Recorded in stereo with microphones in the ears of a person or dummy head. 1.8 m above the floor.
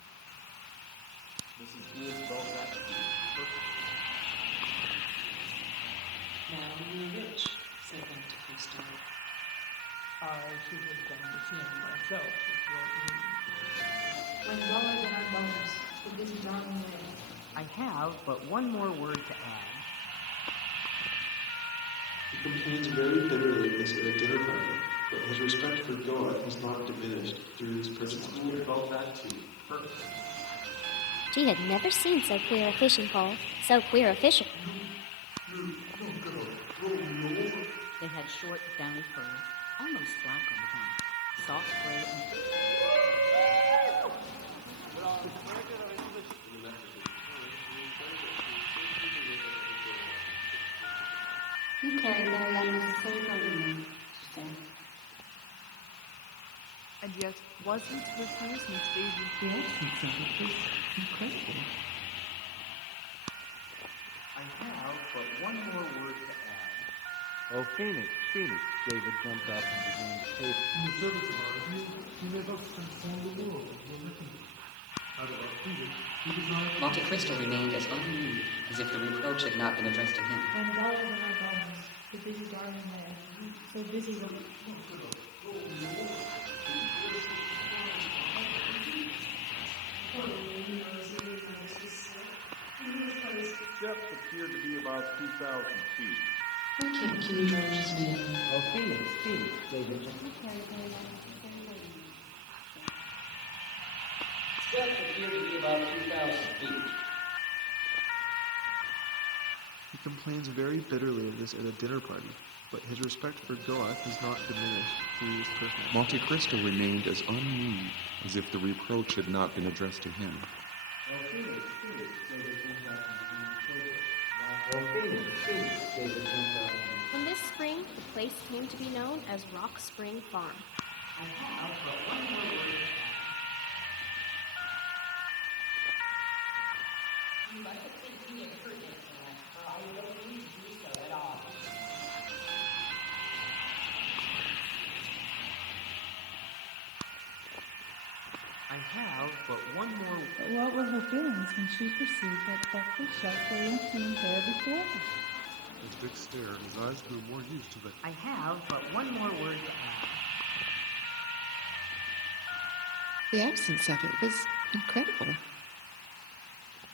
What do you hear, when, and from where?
1.6 s a man speaking: 20° left (ahead or behind), 3 m
6.5 s a woman speaking: 40° right (ahead or behind), 4 m
10.2 s a woman speaking: 25° left (ahead or behind), 2.5 m
14.4 s a woman speaking: 85° left, 6 m
17.6 s a man speaking: 65° left (ahead or behind), 1.0 m
22.3 s a man speaking: 40° left (ahead or behind), 6 m
28.0 s a man speaking: 80° left, 6 m
31.3 s a woman speaking: 50° left (ahead or behind), 0.6 m
34.5 s a man speaking: 65° left (ahead or behind), 6.5 m
38.0 s a woman speaking: 30° left (ahead or behind), 1.4 m
42.3 s a shout: 60° right (ahead or behind), 0.6 m
46.4 s a man speaking: 70° left (ahead or behind), 3.5 m
51.8 s a woman speaking: 20° left (ahead or behind), 5.5 m
57.0 s a woman speaking: 45° left (ahead or behind), 0.7 m
59.4 s a woman speaking: 50° right (ahead or behind), 1.3 m
64.3 s a man speaking: 50° left (ahead or behind), 2.5 m
67.5 s a man speaking: 10° right (ahead or behind), 0.7 m
70.7 s a man speaking: 40° right (ahead or behind), 2.5 m
76.8 s a man speaking: centre (ahead or behind), 5 m
80.5 s a woman speaking: 40° right (ahead or behind), 2.5 m
83.3 s a man speaking: 65° left (ahead or behind), 10 m
90.0 s a woman speaking: 20° left (ahead or behind), 10 m
93.6 s a man speaking: 10° right (ahead or behind), 2 m
96.8 s a woman speaking: centre (ahead or behind), 7.5 m
98.5 s a man speaking: 35° left (ahead or behind), 2 m
100.2 s a woman speaking: 50° left (ahead or behind), 3 m
104.6 s a man speaking: 35° right (ahead or behind), 7 m
109.9 s a man speaking: 75° right (ahead or behind), 0.6 m
115.9 s a man speaking: 60° right (ahead or behind), 0.6 m
121.1 s a man speaking: 65° right (ahead or behind), 3.5 m
124.7 s a man speaking: 15° left (ahead or behind), 6 m
127.1 s a woman speaking: 45° left (ahead or behind), 1.0 m
131.2 s a man speaking: 85° right, 6.5 m
137.4 s a woman speaking: 30° left (ahead or behind), 6 m
148.7 s a man speaking: 75° right (ahead or behind), 1.3 m
150.4 s a woman speaking: 45° right (ahead or behind), 0.9 m
155.8 s a man speaking: 65° right (ahead or behind), 0.6 m
158.0 s a man speaking: 60° right (ahead or behind), 1.7 m
163.3 s a woman speaking: 40° right (ahead or behind), 0.6 m